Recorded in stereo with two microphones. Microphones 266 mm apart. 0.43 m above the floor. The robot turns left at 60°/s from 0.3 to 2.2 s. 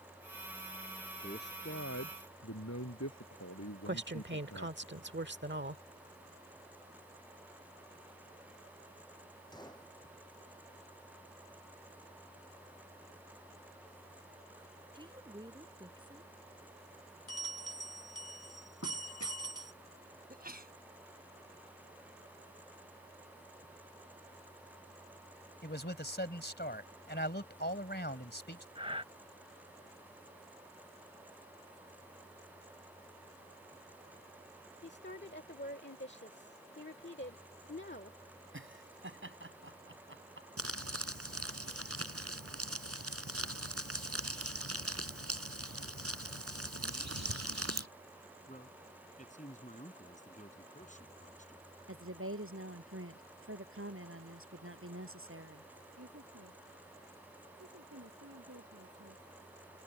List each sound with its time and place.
1.2 s a man speaking: 150° left; by 4.9 s 90° left
3.9 s a woman speaking: 45° right (ahead or behind)
9.5 s a gunshot: 15° left (ahead or behind)
14.9 s a woman speaking: 15° right (ahead or behind)
17.3 s a bell: 70° left (ahead or behind)
20.3 s a sneeze: 35° right (ahead or behind)
25.6 s a man speaking: 40° left (ahead or behind)
28.8 s breathing: 20° right (ahead or behind)
34.8 s a woman speaking: 40° left (ahead or behind)
38.5 s laughter: 50° right (ahead or behind)
40.6 s crumpling: 60° right (ahead or behind)
46.9 s a bird: 85° right
48.5 s a man speaking: 30° left (ahead or behind)
51.9 s a woman speaking: 55° right (ahead or behind)
56.0 s a woman speaking: 65° right (ahead or behind)